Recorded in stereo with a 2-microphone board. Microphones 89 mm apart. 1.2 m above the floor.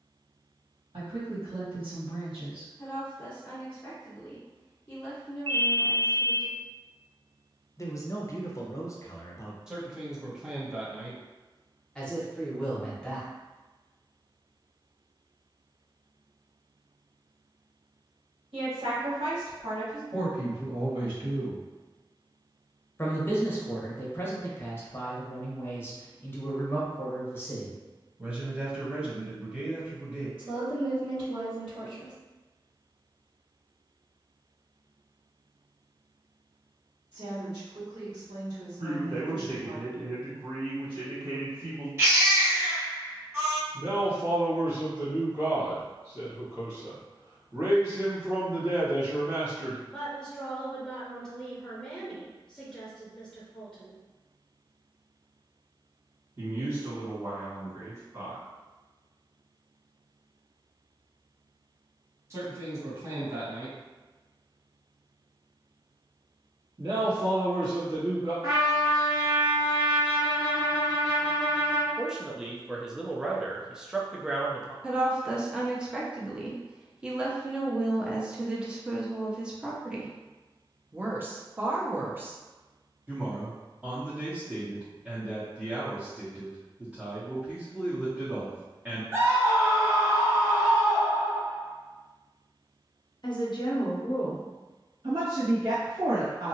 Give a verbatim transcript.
I quickly collected some branches. Cut off thus unexpectedly, he left no will as to the. De- There was no beautiful rose color about. Certain things were planned that night. As if free will meant that. He had sacrificed part of his. Orphans always do. From the business quarter, they presently passed by the running ways into a remote quarter of the city. Regiment after regiment and brigade after brigade. Slow the movement was and tortuous. Sandwich quickly explained to his men that they were bigoted in a degree which indicated feeble. Now followers of the new god, said Hokosa, raise him from the dead as your master. But Estralla would not want to leave her mammy, suggested Mister Fulton. He mused a little while in grave thought. Certain things were planned that night. Now followers of the new god. Fortunately for his little rider, he struck the ground upon. Cut off thus unexpectedly, he left no will as to the disposal of his property. Worse, far worse. Tomorrow, on the day stated, and at the hour stated, the tide will peacefully lift it off, and. As a general rule. How much did he get for it,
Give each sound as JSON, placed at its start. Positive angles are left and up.
{"t": 0.9, "sound": "a woman speaking", "side_deg": -80, "distance_m": 1.9}
{"t": 2.8, "sound": "a woman speaking", "side_deg": 20, "distance_m": 0.7}
{"t": 5.5, "sound": "a ringtone", "side_deg": 30, "distance_m": 0.6}
{"t": 7.8, "sound": "a man speaking", "side_deg": 35, "distance_m": 0.6}
{"t": 9.7, "sound": "a man speaking", "side_deg": -5, "distance_m": 1.0}
{"t": 11.9, "sound": "a man speaking", "side_deg": 10, "distance_m": 1.0}
{"t": 18.5, "sound": "a woman speaking", "side_deg": -80, "distance_m": 1.8}
{"t": 20.1, "sound": "a man speaking", "side_deg": -85, "distance_m": 1.6}
{"t": 23.0, "sound": "a man speaking", "side_deg": 25, "distance_m": 0.9}
{"t": 28.2, "sound": "a man speaking", "side_deg": -15, "distance_m": 1.0}
{"t": 30.4, "sound": "a woman speaking", "side_deg": -70, "distance_m": 1.7}
{"t": 37.1, "sound": "a woman speaking", "side_deg": -55, "distance_m": 1.3}
{"t": 38.8, "sound": "a man speaking", "side_deg": -75, "distance_m": 1.5}
{"t": 42.0, "sound": "a baby crying", "side_deg": -35, "distance_m": 1.4}
{"t": 43.7, "sound": "a man speaking", "side_deg": -45, "distance_m": 1.4}
{"t": 49.9, "sound": "a woman speaking", "side_deg": 5, "distance_m": 0.8}
{"t": 56.4, "sound": "a man speaking", "side_deg": -45, "distance_m": 1.7}
{"t": 62.3, "sound": "a man speaking", "side_deg": -35, "distance_m": 1.4}
{"t": 66.8, "sound": "a man speaking", "side_deg": -60, "distance_m": 1.4}
{"t": 68.4, "sound": "a trumpet", "side_deg": -80, "distance_m": 1.7}
{"t": 72.0, "sound": "a man speaking", "side_deg": -5, "distance_m": 0.5}
{"t": 74.8, "sound": "a woman speaking", "side_deg": -10, "distance_m": 0.6}
{"t": 80.9, "sound": "a woman speaking", "side_deg": -25, "distance_m": 0.7}
{"t": 83.1, "sound": "a man speaking", "side_deg": -15, "distance_m": 0.8}
{"t": 89.1, "sound": "a scream", "side_deg": -25, "distance_m": 1.0}
{"t": 93.2, "sound": "a woman speaking", "side_deg": 60, "distance_m": 0.7}
{"t": 95.0, "sound": "a woman speaking", "side_deg": -55, "distance_m": 1.3}